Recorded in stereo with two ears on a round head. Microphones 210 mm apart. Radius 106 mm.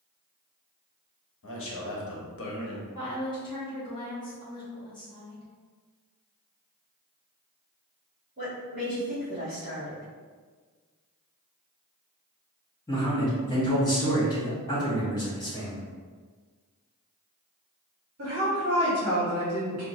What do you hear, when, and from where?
1.4 s a man speaking: 60° left (ahead or behind), 1.0 m
2.9 s a woman speaking: 20° left (ahead or behind), 1.7 m
8.4 s a woman speaking: 40° right (ahead or behind), 1.8 m
12.9 s a man speaking: 20° left (ahead or behind), 1.7 m
18.2 s a woman speaking: 55° right (ahead or behind), 1.5 m